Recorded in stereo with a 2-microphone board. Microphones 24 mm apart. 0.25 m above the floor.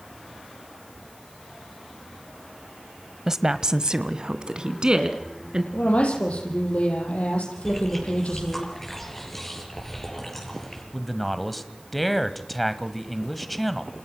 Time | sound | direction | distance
3.3 | a woman speaking | 20° right (ahead or behind) | 0.9 m
5.7 | a woman speaking | 60° left (ahead or behind) | 7.5 m
7.7 | chewing | 10° left (ahead or behind) | 5.5 m
10.9 | a man speaking | centre (ahead or behind) | 1.4 m